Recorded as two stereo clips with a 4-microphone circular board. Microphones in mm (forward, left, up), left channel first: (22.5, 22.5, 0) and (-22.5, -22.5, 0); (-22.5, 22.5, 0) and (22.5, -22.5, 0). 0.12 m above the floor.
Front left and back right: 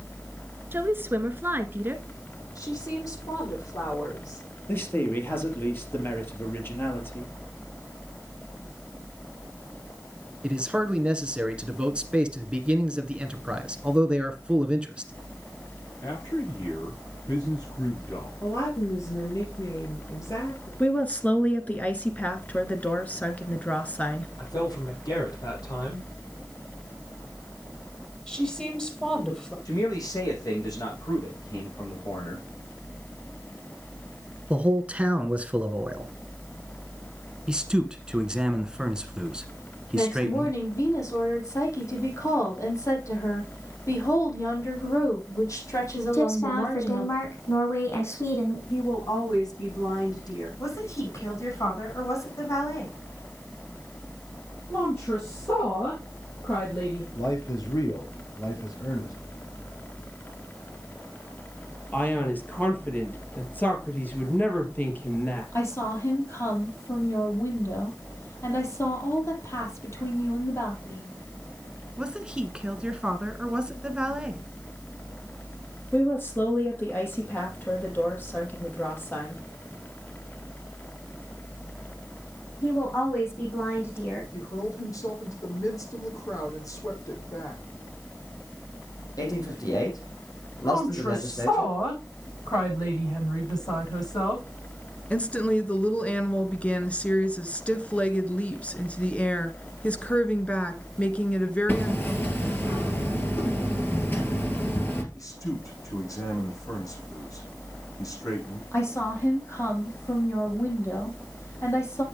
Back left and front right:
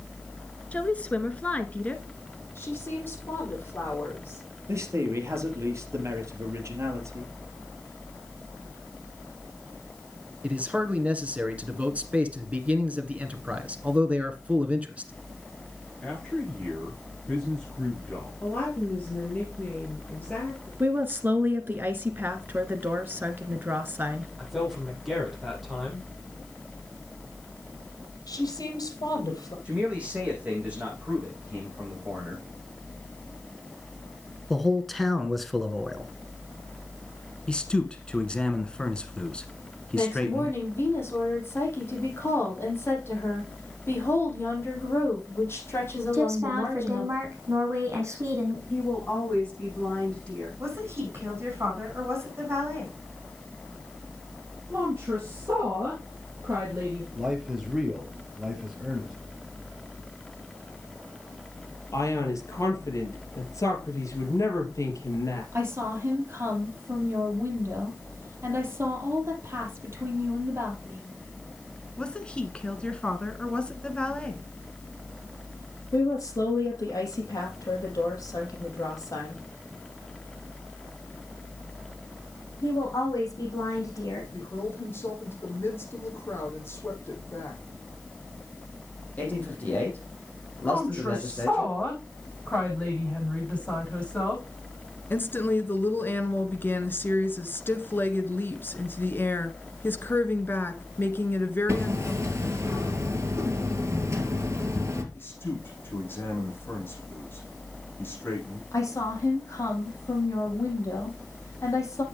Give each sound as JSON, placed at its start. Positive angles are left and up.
{"t": 0.7, "sound": "a woman speaking", "azimuth_deg": -170, "distance_m": 1.3}
{"t": 2.5, "sound": "a woman speaking", "azimuth_deg": 80, "distance_m": 6.0}
{"t": 4.7, "sound": "a man speaking", "azimuth_deg": -5, "distance_m": 2.5}
{"t": 10.4, "sound": "a man speaking", "azimuth_deg": -80, "distance_m": 1.4}
{"t": 16.0, "sound": "a man speaking", "azimuth_deg": 60, "distance_m": 6.5}
{"t": 18.4, "sound": "a woman speaking", "azimuth_deg": 70, "distance_m": 2.5}
{"t": 20.8, "sound": "a woman speaking", "azimuth_deg": -5, "distance_m": 1.3}
{"t": 24.4, "sound": "a man speaking", "azimuth_deg": 40, "distance_m": 5.5}
{"t": 28.3, "sound": "a woman speaking", "azimuth_deg": 125, "distance_m": 4.5}
{"t": 29.6, "sound": "a man speaking", "azimuth_deg": 25, "distance_m": 6.0}
{"t": 34.5, "sound": "a man speaking", "azimuth_deg": -140, "distance_m": 1.3}
{"t": 37.5, "sound": "a man speaking", "azimuth_deg": 175, "distance_m": 1.4}
{"t": 39.9, "sound": "a woman speaking", "azimuth_deg": 80, "distance_m": 4.5}
{"t": 46.1, "sound": "a woman speaking", "azimuth_deg": 0, "distance_m": 5.0}
{"t": 48.7, "sound": "a woman speaking", "azimuth_deg": 60, "distance_m": 6.5}
{"t": 50.6, "sound": "a woman speaking", "azimuth_deg": 5, "distance_m": 7.0}
{"t": 54.7, "sound": "a woman speaking", "azimuth_deg": 5, "distance_m": 3.5}
{"t": 57.1, "sound": "a man speaking", "azimuth_deg": 35, "distance_m": 3.0}
{"t": 61.9, "sound": "a man speaking", "azimuth_deg": 105, "distance_m": 3.5}
{"t": 65.5, "sound": "a woman speaking", "azimuth_deg": 5, "distance_m": 4.0}
{"t": 72.0, "sound": "a woman speaking", "azimuth_deg": 175, "distance_m": 1.5}
{"t": 75.9, "sound": "a woman speaking", "azimuth_deg": 105, "distance_m": 5.0}
{"t": 82.6, "sound": "a woman speaking", "azimuth_deg": 95, "distance_m": 4.5}
{"t": 84.3, "sound": "a woman speaking", "azimuth_deg": 80, "distance_m": 4.5}
{"t": 89.2, "sound": "a man speaking", "azimuth_deg": 70, "distance_m": 4.5}
{"t": 90.6, "sound": "a woman speaking", "azimuth_deg": 60, "distance_m": 8.0}
{"t": 95.1, "sound": "a woman speaking", "azimuth_deg": 105, "distance_m": 1.5}
{"t": 101.7, "sound": "hammering", "azimuth_deg": -5, "distance_m": 2.0}
{"t": 105.1, "sound": "a man speaking", "azimuth_deg": 80, "distance_m": 5.5}
{"t": 108.7, "sound": "a woman speaking", "azimuth_deg": 90, "distance_m": 5.0}